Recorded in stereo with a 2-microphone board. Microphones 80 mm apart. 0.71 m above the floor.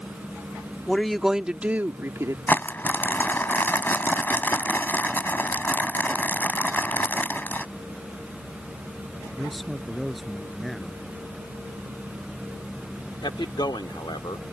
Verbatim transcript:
What are you going to do? Repeated. We'll smoke the rose from now. Kept it going, however,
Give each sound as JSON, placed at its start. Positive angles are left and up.
{"t": 0.9, "sound": "a woman speaking", "side_deg": 5}
{"t": 2.5, "sound": "crumpling", "side_deg": 25}
{"t": 9.4, "sound": "a man speaking", "side_deg": 0}
{"t": 13.2, "sound": "a man speaking", "side_deg": 70}